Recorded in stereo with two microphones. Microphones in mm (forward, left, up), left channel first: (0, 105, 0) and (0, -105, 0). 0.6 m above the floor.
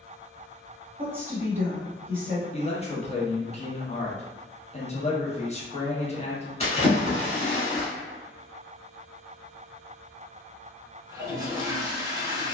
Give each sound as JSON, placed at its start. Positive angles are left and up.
{"t": 1.0, "sound": "a woman speaking", "side_deg": -10, "distance_m": 1.3}
{"t": 2.5, "sound": "a man speaking", "side_deg": 30, "distance_m": 0.7}
{"t": 6.6, "sound": "a splash", "side_deg": 30, "distance_m": 1.3}
{"t": 11.1, "sound": "a toilet flushing", "side_deg": -15, "distance_m": 0.7}